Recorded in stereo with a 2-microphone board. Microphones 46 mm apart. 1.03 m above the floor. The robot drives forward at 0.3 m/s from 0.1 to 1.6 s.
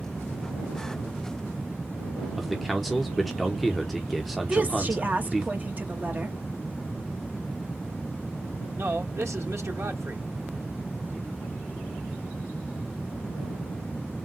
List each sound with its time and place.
2.4 s a man speaking: centre (ahead or behind), 0.9 m
4.5 s a woman speaking: 40° right (ahead or behind), 1.2 m
8.8 s a man speaking: 80° right, 1.0 m